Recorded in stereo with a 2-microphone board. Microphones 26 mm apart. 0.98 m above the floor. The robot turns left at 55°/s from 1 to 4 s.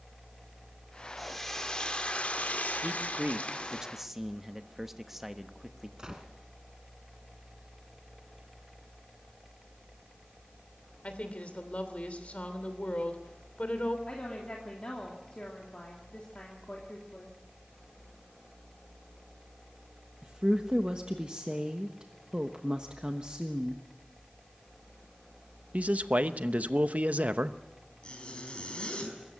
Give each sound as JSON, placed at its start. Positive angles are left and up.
{"t": 1.2, "sound": "frying", "azimuth_deg": -175, "distance_m": 2.5}
{"t": 2.8, "sound": "a man speaking", "azimuth_deg": -100, "distance_m": 1.1}
{"t": 6.0, "sound": "a gunshot", "side_deg": -30, "distance_m": 2.5}
{"t": 11.0, "sound": "a woman speaking", "side_deg": 60, "distance_m": 3.0}
{"t": 14.1, "sound": "a woman speaking", "side_deg": 50, "distance_m": 2.5}
{"t": 20.2, "sound": "a woman speaking", "side_deg": -40, "distance_m": 1.2}
{"t": 25.7, "sound": "a man speaking", "side_deg": -60, "distance_m": 0.9}
{"t": 28.0, "sound": "a zipper", "side_deg": 35, "distance_m": 4.0}